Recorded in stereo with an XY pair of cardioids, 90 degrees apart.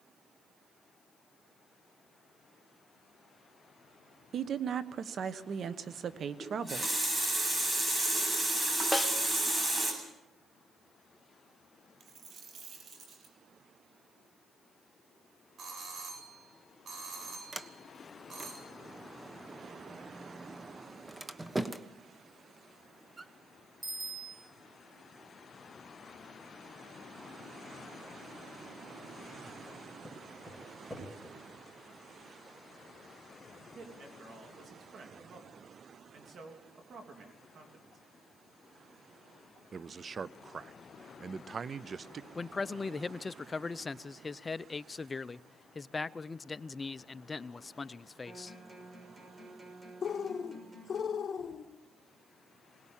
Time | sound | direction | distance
4.3 | a woman speaking | 55° right | 1.2 m
6.4 | a running tap | 25° right | 8.5 m
8.9 | a snare drum | 10° left | 1.5 m
12.0 | a dropped coin | 70° right | 6 m
15.6 | a doorbell | 55° right | 9 m
17.5 | a sliding door | 15° right | 1.2 m
23.8 | a bicycle bell | 20° right | 9 m
30.0 | footsteps | straight ahead | 7 m
33.6 | a man speaking | 55° right | 3 m
39.7 | a man speaking | 40° right | 0.6 m
42.4 | a man speaking | 35° left | 0.6 m
48.3 | a guitar | 25° right | 6 m
50.0 | a bird | 45° left | 2 m